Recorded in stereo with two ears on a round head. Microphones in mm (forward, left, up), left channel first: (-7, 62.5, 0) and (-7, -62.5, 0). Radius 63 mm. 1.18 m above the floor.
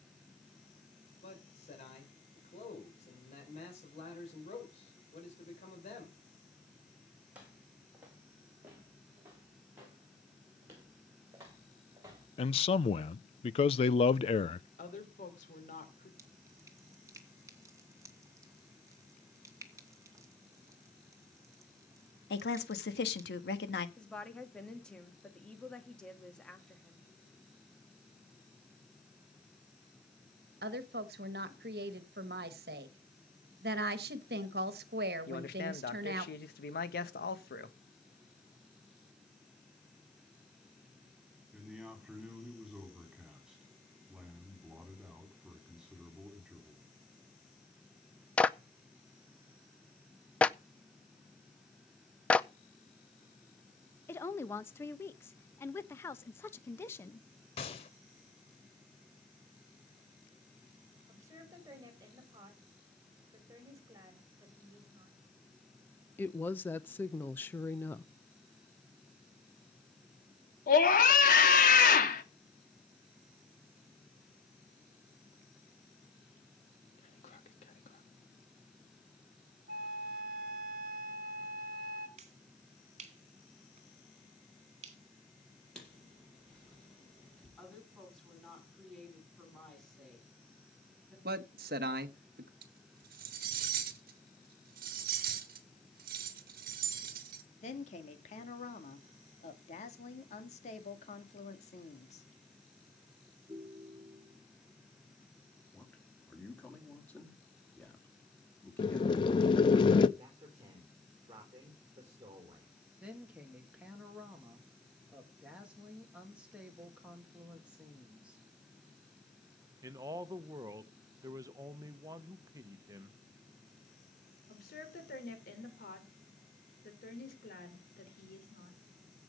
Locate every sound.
1.2 s a man speaking: 45° left (ahead or behind), 4.5 m
7.3 s footsteps: 10° right (ahead or behind), 5 m; by 12.3 s 20° right (ahead or behind), 8 m
12.4 s a man speaking: 40° left (ahead or behind), 0.5 m
14.8 s a woman speaking: 55° left (ahead or behind), 3.5 m
16.2 s dripping: 25° right (ahead or behind), 2.5 m
22.3 s a woman speaking: 80° left, 1.5 m
24.0 s a woman speaking: 5° left (ahead or behind), 1.7 m
30.6 s a woman speaking: 80° right, 1.4 m
35.3 s a man speaking: 80° left, 1.4 m
41.5 s a man speaking: 5° right (ahead or behind), 3 m
48.4 s a clap: 10° left (ahead or behind), 0.5 m
54.1 s a woman speaking: 15° left (ahead or behind), 0.9 m
57.6 s a gunshot: 40° left (ahead or behind), 1.7 m
61.1 s a woman speaking: 25° right (ahead or behind), 5 m
66.2 s a woman speaking: 15° left (ahead or behind), 0.6 m
70.7 s a scream: 60° left (ahead or behind), 2 m
77.0 s whispering: 50° left (ahead or behind), 2.0 m
79.7 s a flute: 60° right (ahead or behind), 1.4 m
82.2 s a finger snap: 50° right (ahead or behind), 2.5 m
85.8 s writing: 5° left (ahead or behind), 7 m
87.6 s a woman speaking: centre (ahead or behind), 9 m
91.2 s a man speaking: 75° right (ahead or behind), 1.1 m
92.6 s cutlery clinking: 70° right (ahead or behind), 1.5 m
97.6 s a woman speaking: 55° left (ahead or behind), 2 m
103.5 s a ringtone: 15° right (ahead or behind), 6 m
105.7 s a man speaking: 10° left (ahead or behind), 3 m
108.8 s boiling: 35° left (ahead or behind), 0.6 m
110.2 s a man speaking: 25° right (ahead or behind), 4.5 m
113.0 s a woman speaking: 10° right (ahead or behind), 2 m
119.8 s a man speaking: 25° right (ahead or behind), 1.1 m
124.5 s a woman speaking: 70° left (ahead or behind), 4 m